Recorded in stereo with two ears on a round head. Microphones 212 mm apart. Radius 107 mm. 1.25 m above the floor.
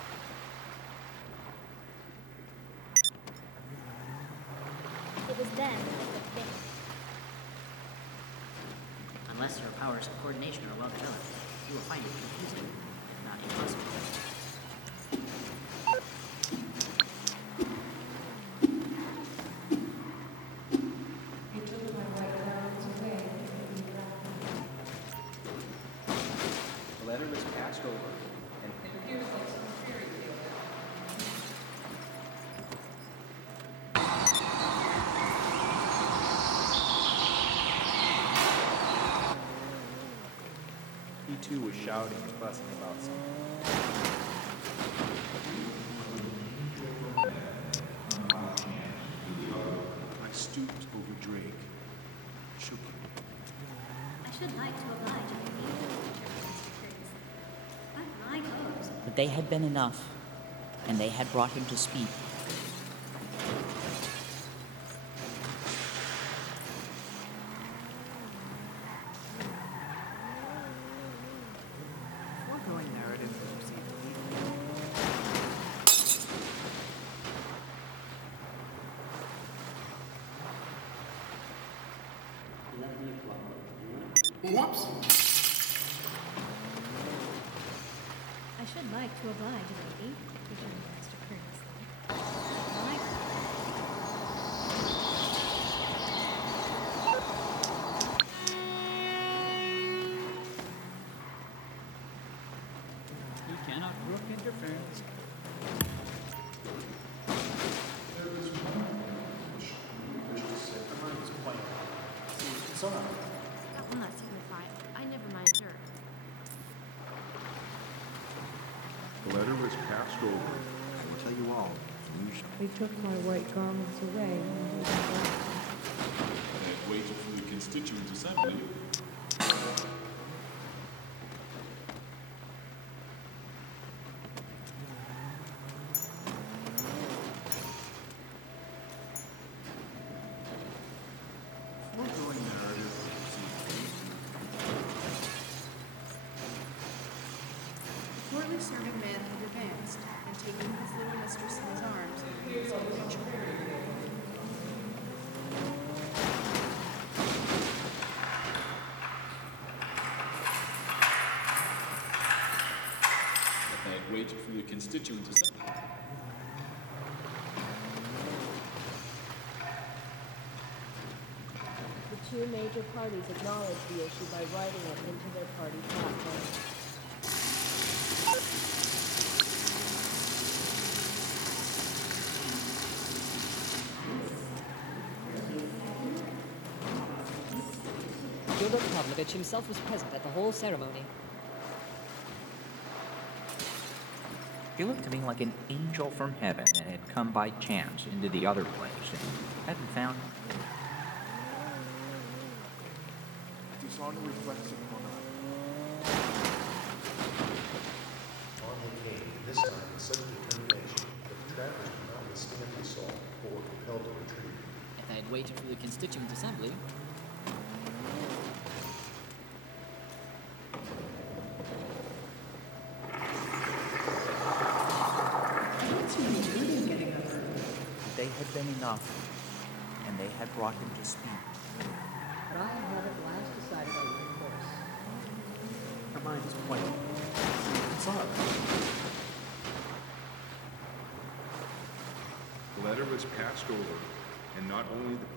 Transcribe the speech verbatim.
It was then that the fish. Unless your powers of coordination are well developed, you will find it confusing, if not impossible. The letter was passed over, and it appears like some fairy tale. He too was shouting and fussing about something. I stooped over Drake, shook him. I should like to oblige you, Mister Curtis, but my toes. But they had been enough, and they had brought him to speak. Whoops. I should like to oblige, lady, returned Master Curtis. He cannot brook interference. There is one which you wish to say. The mind is quite. See, it's all right. That will not signify. I never mind her. The letter was passed over. I will tell you all. They took my white garments away. And I had waited for the Constituent Assembly. Foregoing narrative. Shortly serving man had advanced, and taking his little mistress in his arms, he was going to reach her. I had waited for the Constituent Assembly. The two major parties acknowledged the issue by writing it into their party platform. Gilbert Pavlovich himself was present at the whole ceremony. He looked to me like an angel from heaven that had come by chance into the other place and hadn't found him. Dishonor reflects upon us. On they came, this time with such determination that the travelers could not withstand the assault or were compelled to retreat. If they had waited for the Constituent Assembly, they had been enough, and they had brought him to speak. But I have at last decided on your course. Her mind is quite sorry. The letter was passed over, and not only the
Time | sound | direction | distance
5.3 | a woman speaking | 30° right (ahead or behind) | 1.1 m
9.3 | a man speaking | 60° left (ahead or behind) | 1.8 m
15.1 | a whoosh | 30° left (ahead or behind) | 1.7 m
21.5 | a woman speaking | 35° right (ahead or behind) | 7.5 m
27.0 | a man speaking | 15° left (ahead or behind) | 3 m
28.8 | a woman speaking | 45° right (ahead or behind) | 8 m
34.0 | a bird | 70° right (ahead or behind) | 0.9 m
38.4 | a gunshot | 85° right | 3 m
41.3 | a man speaking | centre (ahead or behind) | 0.9 m
45.4 | a man speaking | 5° left (ahead or behind) | 9 m
50.2 | a man speaking | 75° right (ahead or behind) | 1.9 m
54.2 | a woman speaking | 55° left (ahead or behind) | 3 m
59.1 | a man speaking | 25° right (ahead or behind) | 0.5 m
65.4 | an explosion | 50° right (ahead or behind) | 0.7 m
72.3 | a man speaking | 70° left (ahead or behind) | 0.9 m
75.9 | breaking glass | 20° right (ahead or behind) | 0.5 m
82.7 | a man speaking | 35° right (ahead or behind) | 3.5 m
84.4 | breaking glass | 65° right (ahead or behind) | 1.7 m
88.6 | a woman speaking | 35° right (ahead or behind) | 1.6 m
92.1 | a bird | 15° left (ahead or behind) | 0.6 m
98.3 | a violin | 60° left (ahead or behind) | 4 m
103.5 | a man speaking | 60° left (ahead or behind) | 0.6 m
105.8 | a thud | 10° left (ahead or behind) | 1.4 m
108.1 | a man speaking | 40° right (ahead or behind) | 7.5 m
110.9 | a man speaking | 20° right (ahead or behind) | 3.5 m
113.7 | a woman speaking | 60° left (ahead or behind) | 1.2 m
119.2 | a man speaking | 60° right (ahead or behind) | 0.9 m
120.9 | a man speaking | 70° left (ahead or behind) | 0.9 m
122.6 | a woman speaking | 35° right (ahead or behind) | 0.9 m
126.5 | a man speaking | 75° right (ahead or behind) | 2.5 m
129.4 | a snare drum | centre (ahead or behind) | 6 m
135.9 | a clink | 45° left (ahead or behind) | 2 m
141.8 | a man speaking | 75° left (ahead or behind) | 3 m
148.2 | a woman speaking | 40° right (ahead or behind) | 2.5 m
152.2 | a woman speaking | 10° right (ahead or behind) | 7 m
158.0 | keys jangling | 85° left | 5 m
163.7 | a man speaking | 45° left (ahead or behind) | 2 m
165.6 | ticking | 50° left (ahead or behind) | 7.5 m
172.1 | a woman speaking | 20° left (ahead or behind) | 0.7 m
177.2 | boiling | 15° left (ahead or behind) | 3.5 m
183.9 | a woman speaking | 75° left (ahead or behind) | 9 m
188.6 | a man speaking | 25° left (ahead or behind) | 0.5 m
194.8 | a man speaking | 10° right (ahead or behind) | 0.9 m
199.1 | a camera shutter | centre (ahead or behind) | 7 m
203.7 | a man speaking | 5° right (ahead or behind) | 2 m
208.6 | a man speaking | 20° left (ahead or behind) | 4.5 m
215.0 | a man speaking | 60° right (ahead or behind) | 0.9 m
220.7 | a squeak | 5° left (ahead or behind) | 1.4 m
223.0 | boiling | 10° left (ahead or behind) | 4 m
225.8 | a woman speaking | 50° left (ahead or behind) | 3.5 m
228.1 | a man speaking | 10° left (ahead or behind) | 0.8 m
232.5 | a man speaking | 40° right (ahead or behind) | 1.5 m
233.8 | a violin | 15° right (ahead or behind) | 5 m
236.1 | a man speaking | 15° left (ahead or behind) | 2 m
242.8 | a man speaking | 50° right (ahead or behind) | 1.4 m